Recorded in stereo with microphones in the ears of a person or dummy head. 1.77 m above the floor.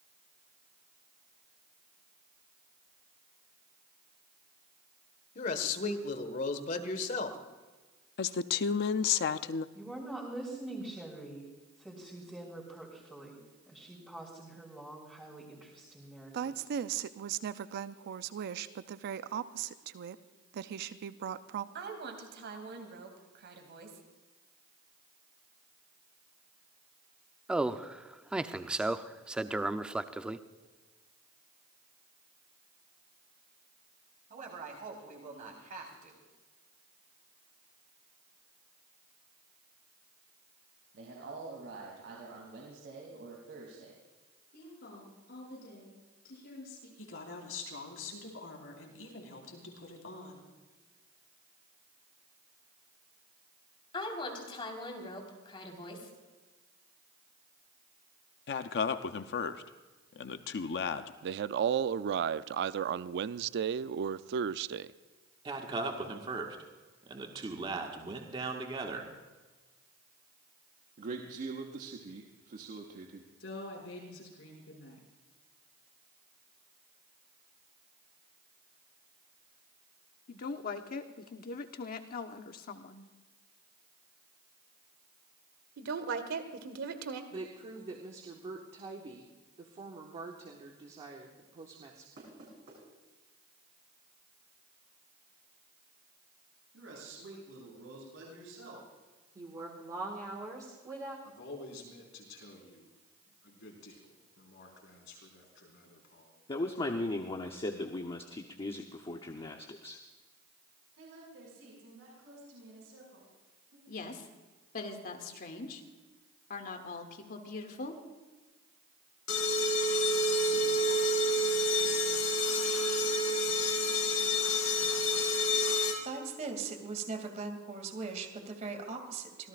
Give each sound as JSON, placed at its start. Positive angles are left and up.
{"t": 5.3, "sound": "a man speaking", "side_deg": 45, "distance_m": 1.5}
{"t": 8.2, "sound": "a woman speaking", "side_deg": 60, "distance_m": 0.7}
{"t": 9.8, "sound": "a woman speaking", "side_deg": -5, "distance_m": 3.5}
{"t": 16.3, "sound": "a woman speaking", "side_deg": -60, "distance_m": 0.6}
{"t": 21.8, "sound": "a woman speaking", "side_deg": -60, "distance_m": 2.5}
{"t": 27.5, "sound": "a man speaking", "side_deg": -5, "distance_m": 0.7}
{"t": 34.3, "sound": "a man speaking", "side_deg": -45, "distance_m": 4.0}
{"t": 40.9, "sound": "a man speaking", "side_deg": -65, "distance_m": 3.0}
{"t": 44.5, "sound": "a woman speaking", "side_deg": 60, "distance_m": 7.5}
{"t": 47.0, "sound": "a woman speaking", "side_deg": 85, "distance_m": 4.5}
{"t": 53.9, "sound": "a woman speaking", "side_deg": 30, "distance_m": 4.5}
{"t": 58.5, "sound": "a man speaking", "side_deg": 65, "distance_m": 0.7}
{"t": 61.2, "sound": "a man speaking", "side_deg": -70, "distance_m": 0.5}
{"t": 65.5, "sound": "a man speaking", "side_deg": -30, "distance_m": 1.6}
{"t": 71.0, "sound": "a man speaking", "side_deg": -45, "distance_m": 1.1}
{"t": 73.4, "sound": "a woman speaking", "side_deg": 80, "distance_m": 7.0}
{"t": 80.3, "sound": "a woman speaking", "side_deg": 55, "distance_m": 1.2}
{"t": 85.8, "sound": "a woman speaking", "side_deg": -75, "distance_m": 1.6}
{"t": 87.3, "sound": "a woman speaking", "side_deg": -30, "distance_m": 1.4}
{"t": 92.2, "sound": "knocking", "side_deg": -55, "distance_m": 6.5}
{"t": 96.7, "sound": "a man speaking", "side_deg": -90, "distance_m": 8.5}
{"t": 99.3, "sound": "a woman speaking", "side_deg": -20, "distance_m": 1.8}
{"t": 101.2, "sound": "a man speaking", "side_deg": 75, "distance_m": 4.5}
{"t": 106.5, "sound": "a man speaking", "side_deg": 30, "distance_m": 0.9}
{"t": 111.0, "sound": "a woman speaking", "side_deg": -75, "distance_m": 6.0}
{"t": 113.9, "sound": "a woman speaking", "side_deg": 55, "distance_m": 2.0}
{"t": 119.3, "sound": "an alarm", "side_deg": 80, "distance_m": 2.5}
{"t": 126.0, "sound": "a woman speaking", "side_deg": -40, "distance_m": 2.5}